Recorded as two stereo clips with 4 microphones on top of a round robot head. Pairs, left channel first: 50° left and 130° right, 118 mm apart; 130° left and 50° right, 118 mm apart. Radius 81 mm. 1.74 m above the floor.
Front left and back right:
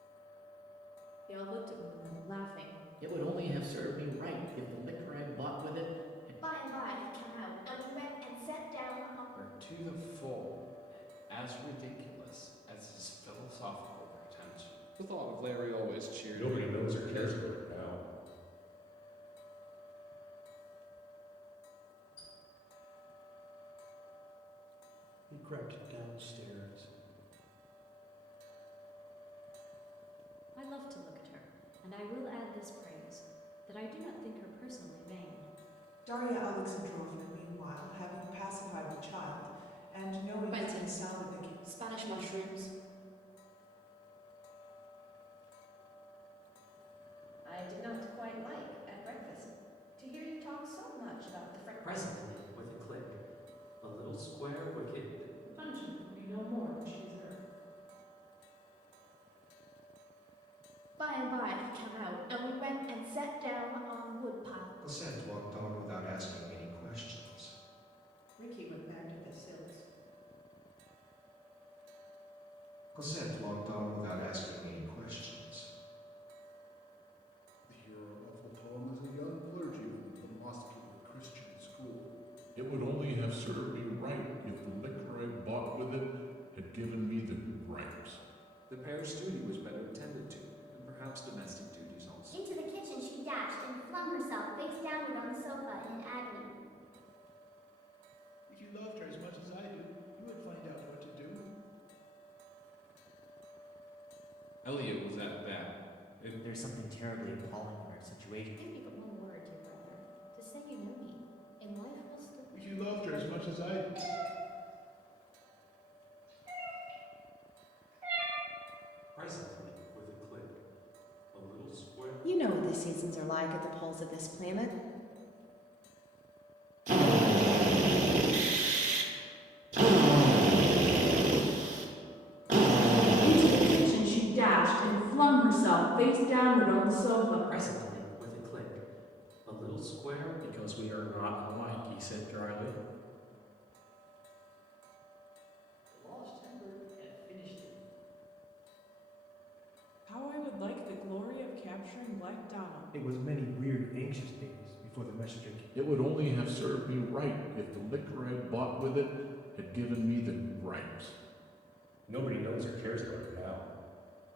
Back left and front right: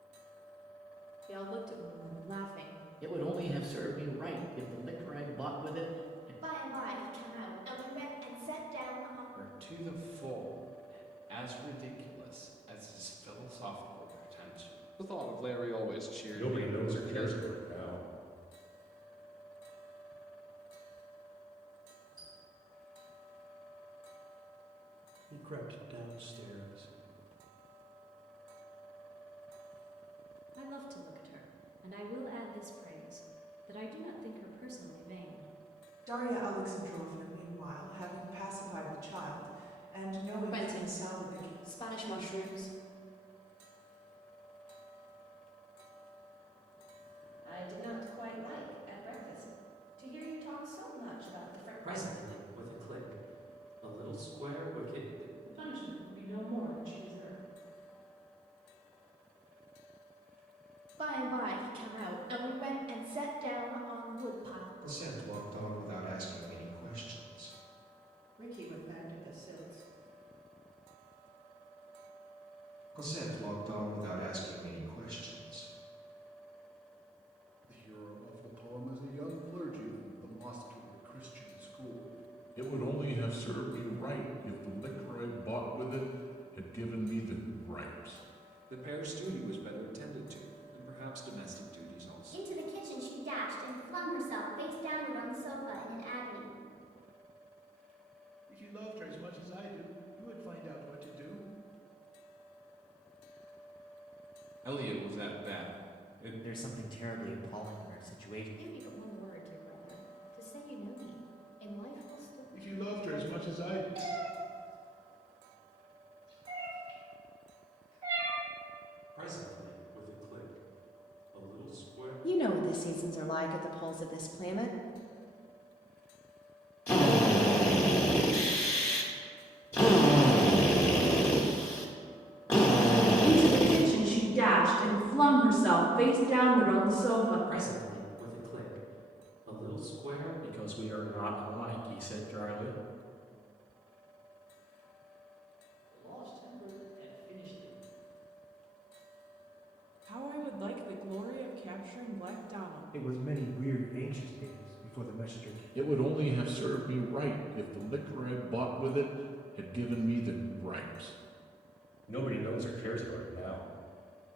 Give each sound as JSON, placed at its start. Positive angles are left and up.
{"t": 1.3, "sound": "a woman speaking", "azimuth_deg": 45, "distance_m": 1.5}
{"t": 3.0, "sound": "a man speaking", "azimuth_deg": -130, "distance_m": 0.7}
{"t": 6.4, "sound": "a woman speaking", "azimuth_deg": -10, "distance_m": 1.5}
{"t": 9.3, "sound": "a man speaking", "azimuth_deg": -5, "distance_m": 1.0}
{"t": 15.0, "sound": "a man speaking", "azimuth_deg": -140, "distance_m": 0.6}
{"t": 16.4, "sound": "a man speaking", "azimuth_deg": 95, "distance_m": 0.9}
{"t": 22.2, "sound": "a squeak", "azimuth_deg": 75, "distance_m": 1.9}
{"t": 25.3, "sound": "a man speaking", "azimuth_deg": -90, "distance_m": 0.8}
{"t": 30.6, "sound": "a woman speaking", "azimuth_deg": -35, "distance_m": 0.8}
{"t": 36.1, "sound": "a woman speaking", "azimuth_deg": 15, "distance_m": 1.5}
{"t": 40.5, "sound": "a woman speaking", "azimuth_deg": -175, "distance_m": 0.8}
{"t": 47.5, "sound": "a woman speaking", "azimuth_deg": -40, "distance_m": 2.5}
{"t": 51.8, "sound": "a man speaking", "azimuth_deg": -15, "distance_m": 1.8}
{"t": 55.5, "sound": "a woman speaking", "azimuth_deg": -60, "distance_m": 2.5}
{"t": 61.0, "sound": "a woman speaking", "azimuth_deg": -85, "distance_m": 0.8}
{"t": 64.8, "sound": "a man speaking", "azimuth_deg": -45, "distance_m": 2.5}
{"t": 68.4, "sound": "a woman speaking", "azimuth_deg": 10, "distance_m": 1.7}
{"t": 73.0, "sound": "a man speaking", "azimuth_deg": 0, "distance_m": 2.5}
{"t": 77.7, "sound": "a man speaking", "azimuth_deg": 30, "distance_m": 1.1}
{"t": 82.6, "sound": "a man speaking", "azimuth_deg": -160, "distance_m": 0.9}
{"t": 88.7, "sound": "a man speaking", "azimuth_deg": -65, "distance_m": 1.0}
{"t": 92.3, "sound": "a woman speaking", "azimuth_deg": -60, "distance_m": 1.6}
{"t": 98.5, "sound": "a man speaking", "azimuth_deg": 30, "distance_m": 0.9}
{"t": 104.7, "sound": "a man speaking", "azimuth_deg": 20, "distance_m": 0.9}
{"t": 106.4, "sound": "a man speaking", "azimuth_deg": 95, "distance_m": 0.6}
{"t": 108.6, "sound": "a woman speaking", "azimuth_deg": 100, "distance_m": 0.8}
{"t": 112.5, "sound": "a man speaking", "azimuth_deg": 85, "distance_m": 0.9}
{"t": 114.0, "sound": "a cat meowing", "azimuth_deg": -65, "distance_m": 1.7}
{"t": 119.2, "sound": "a man speaking", "azimuth_deg": -30, "distance_m": 1.8}
{"t": 122.2, "sound": "a woman speaking", "azimuth_deg": 80, "distance_m": 0.6}
{"t": 126.9, "sound": "a drill", "azimuth_deg": -155, "distance_m": 0.7}
{"t": 133.2, "sound": "a woman speaking", "azimuth_deg": 50, "distance_m": 1.1}
{"t": 137.5, "sound": "a man speaking", "azimuth_deg": -35, "distance_m": 1.8}
{"t": 140.4, "sound": "a man speaking", "azimuth_deg": 55, "distance_m": 0.9}
{"t": 145.9, "sound": "a man speaking", "azimuth_deg": -30, "distance_m": 2.0}
{"t": 150.1, "sound": "a woman speaking", "azimuth_deg": 5, "distance_m": 0.7}
{"t": 152.9, "sound": "a man speaking", "azimuth_deg": 70, "distance_m": 0.6}
{"t": 155.8, "sound": "a man speaking", "azimuth_deg": -75, "distance_m": 0.5}
{"t": 162.1, "sound": "a man speaking", "azimuth_deg": 175, "distance_m": 0.8}